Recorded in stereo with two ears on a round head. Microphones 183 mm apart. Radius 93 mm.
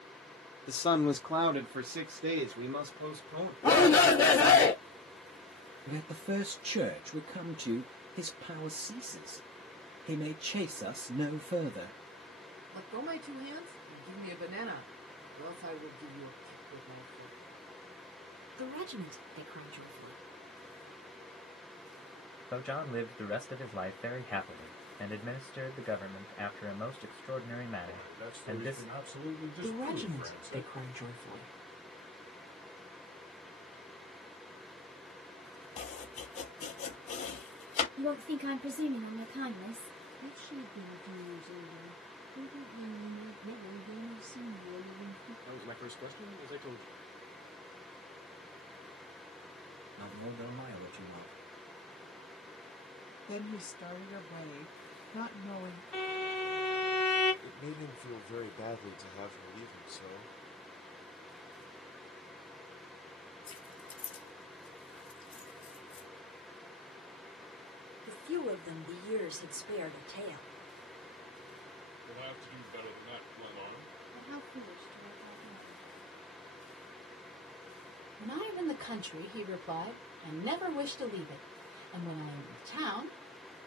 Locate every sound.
0.7 s a man speaking: 35° left (ahead or behind), 0.6 m; by 3.5 s 75° right (ahead or behind), 1.7 m
3.6 s a shout: 10° left (ahead or behind), 0.6 m
5.9 s a man speaking: 30° right (ahead or behind), 0.6 m
12.7 s a woman speaking: 45° right (ahead or behind), 1.2 m
18.6 s a woman speaking: 65° right (ahead or behind), 0.9 m
22.5 s a man speaking: 5° left (ahead or behind), 0.5 m
27.8 s a man speaking: 25° right (ahead or behind), 1.4 m
29.6 s a woman speaking: 10° right (ahead or behind), 1.2 m
35.8 s chopping: 35° left (ahead or behind), 0.7 m
38.0 s a woman speaking: 40° right (ahead or behind), 1.1 m
40.2 s a woman speaking: 40° right (ahead or behind), 0.9 m
45.5 s a man speaking: 20° right (ahead or behind), 1.0 m
50.0 s a man speaking: 60° right (ahead or behind), 1.6 m
53.3 s a woman speaking: 25° left (ahead or behind), 1.0 m
55.9 s a violin: centre (ahead or behind), 1.2 m
57.4 s a man speaking: 25° left (ahead or behind), 0.6 m
63.5 s keys jangling: 25° left (ahead or behind), 0.8 m
68.1 s a woman speaking: 65° right (ahead or behind), 1.8 m
72.1 s a man speaking: 40° right (ahead or behind), 1.3 m
74.1 s a woman speaking: 50° right (ahead or behind), 1.7 m
78.2 s a woman speaking: 20° right (ahead or behind), 1.3 m